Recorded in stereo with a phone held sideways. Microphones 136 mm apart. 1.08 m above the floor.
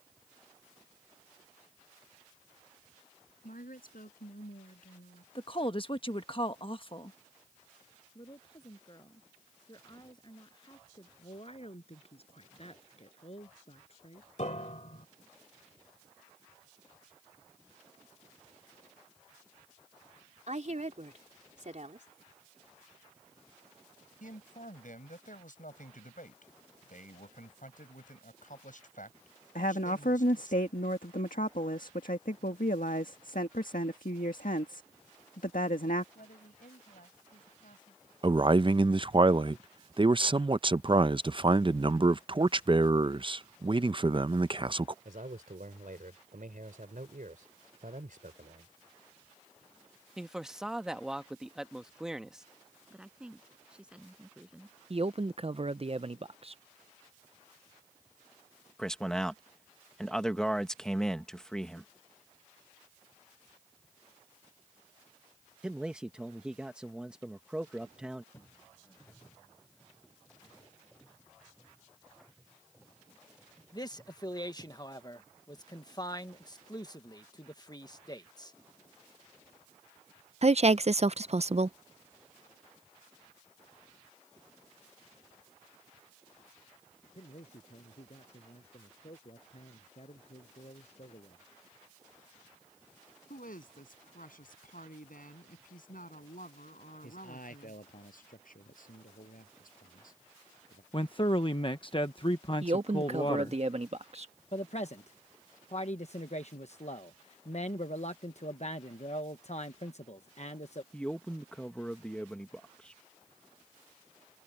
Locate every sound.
3.4 s a woman speaking: 85° left
5.3 s a woman speaking: 40° left (ahead or behind)
8.2 s a woman speaking: 35° left (ahead or behind)
11.2 s a woman speaking: 45° left (ahead or behind)
14.4 s a piano: 55° left (ahead or behind)
20.5 s a woman speaking: 60° right (ahead or behind)
24.2 s a man speaking: 70° left (ahead or behind)
29.6 s a woman speaking: 80° left
36.1 s a woman speaking: 75° left (ahead or behind)
38.2 s a man speaking: 35° right (ahead or behind)
45.0 s a man speaking: 90° right
50.2 s a man speaking: 5° right (ahead or behind)
52.9 s a woman speaking: 5° right (ahead or behind)
54.9 s a man speaking: 45° right (ahead or behind)
58.8 s a man speaking: 5° left (ahead or behind)
65.6 s a man speaking: 5° right (ahead or behind)
68.3 s footsteps: 20° left (ahead or behind); by 74.7 s 5° right (ahead or behind)
73.7 s a man speaking: 30° left (ahead or behind)
80.4 s a woman speaking: 50° right (ahead or behind)
87.2 s a man speaking: 50° left (ahead or behind)
93.3 s a woman speaking: 80° left
97.0 s a man speaking: 80° left
100.9 s a man speaking: 40° left (ahead or behind)
102.6 s a man speaking: 50° right (ahead or behind)
104.5 s a man speaking: 55° left (ahead or behind)
110.9 s a man speaking: 10° left (ahead or behind)